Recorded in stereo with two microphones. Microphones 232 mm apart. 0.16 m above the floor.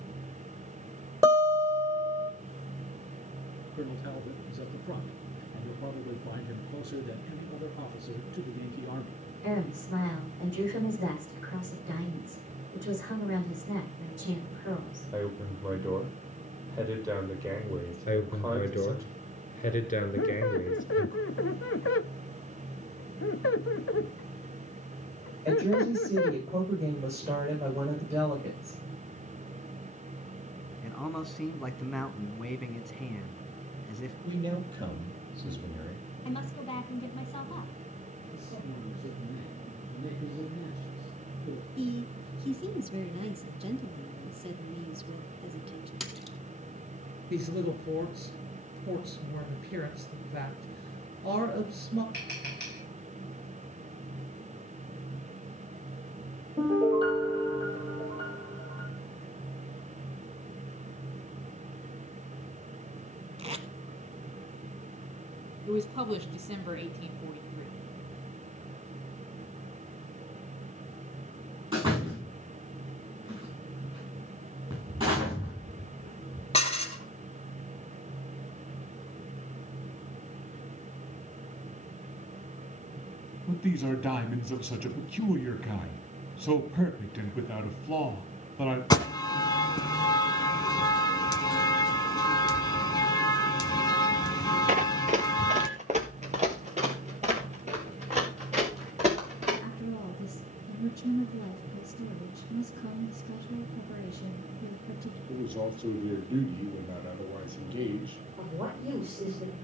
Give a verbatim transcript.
Colonel Talbot is at the front, and you'll probably find him closer than any other officer to the Yankee Army. Aramis smiled and drew from his vest a cross of diamonds, which was hung around his neck with a chain of pearls. I opened my door, headed down the gangways. I opened my door, headed down the gangways. At Jersey City, a poker game was started by one of the delegates. It almost seemed like the mountain waving its hand, as if... We now come, says Mary. I must go back and give myself up. The submarine was at the man, makers of matches. He, he seems very nice and gentlemanly, said Louise with hesitation. These little ports, ports more in appearance than fact, are of small... It was published December eighteen forty-three. But these are diamonds of such a peculiar kind, so perfect and without a flaw, that I... Also their duty when not otherwise engaged. Of what use is the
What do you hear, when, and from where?
1.2 s a guitar: 15° right (ahead or behind), 3 m
3.7 s a man speaking: 50° right (ahead or behind), 1.9 m
9.4 s a woman speaking: 50° right (ahead or behind), 10 m
15.1 s a man speaking: 15° right (ahead or behind), 4.5 m
18.1 s a man speaking: 35° left (ahead or behind), 2 m
20.2 s a squeak: 70° left (ahead or behind), 0.5 m
25.4 s a woman speaking: 30° right (ahead or behind), 9.5 m
30.8 s a man speaking: centre (ahead or behind), 1.1 m
34.2 s a man speaking: 20° right (ahead or behind), 3.5 m
36.2 s a woman speaking: 25° left (ahead or behind), 1.8 m
38.3 s a man speaking: 45° right (ahead or behind), 6 m
41.8 s a woman speaking: 25° right (ahead or behind), 1.5 m
46.0 s a splash: centre (ahead or behind), 2 m
47.3 s a man speaking: 45° right (ahead or behind), 3 m
52.1 s tapping: 50° right (ahead or behind), 9 m
56.6 s a piano: 20° right (ahead or behind), 3.5 m
63.4 s tape being pulled: 25° right (ahead or behind), 0.8 m
65.7 s a woman speaking: 25° right (ahead or behind), 1.2 m
71.7 s a door slam: 20° right (ahead or behind), 8.5 m
76.5 s dishes clattering: 25° left (ahead or behind), 1.8 m
83.5 s a man speaking: 5° right (ahead or behind), 3 m
88.9 s an alarm: 15° left (ahead or behind), 1.5 m
94.7 s running footsteps: 35° right (ahead or behind), 0.8 m; by 99.5 s 30° right (ahead or behind), 6.5 m
99.6 s a woman speaking: 45° right (ahead or behind), 2 m
105.3 s a man speaking: 20° right (ahead or behind), 4.5 m
108.4 s a woman speaking: 25° right (ahead or behind), 7.5 m